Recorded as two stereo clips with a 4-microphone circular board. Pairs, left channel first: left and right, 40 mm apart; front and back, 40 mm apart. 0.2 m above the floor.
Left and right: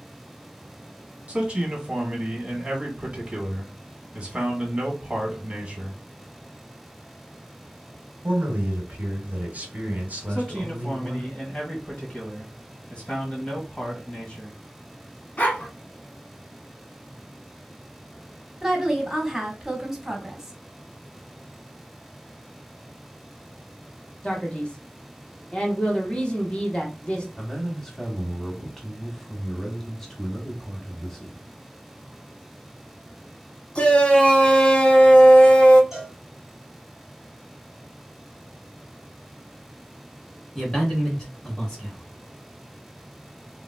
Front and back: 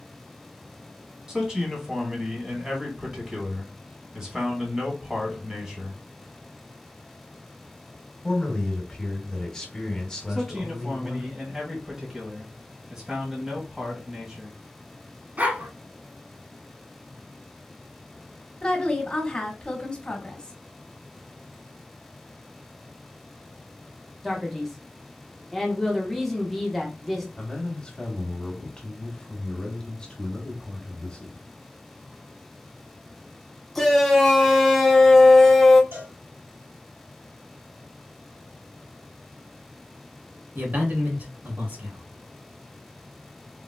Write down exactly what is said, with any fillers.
Such uniformity in every particular is found in no part of nature. Formerly it appeared that experience left Such uniformity in every particular is found in no part of nature. But I believe I'll have Pilgrim's Progress. Socrates. And will the reason be that this... A man and his family were able to move from your residence to another part of the city. The abandonment of Moscow.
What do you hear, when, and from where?
1.3 s a man speaking: 120° right, 1.3 m
8.2 s a man speaking: 70° right, 1.3 m
10.3 s a man speaking: 115° left, 1.3 m
15.4 s a dog barking: 135° left, 1.4 m
18.6 s a woman speaking: 20° right, 1.0 m
24.2 s a man speaking: 80° left, 1.0 m
27.4 s a man speaking: 20° left, 1.0 m
33.8 s a shout: 80° left, 1.1 m
35.9 s a cowbell: 175° right, 2 m
40.5 s a man speaking: 160° left, 1.8 m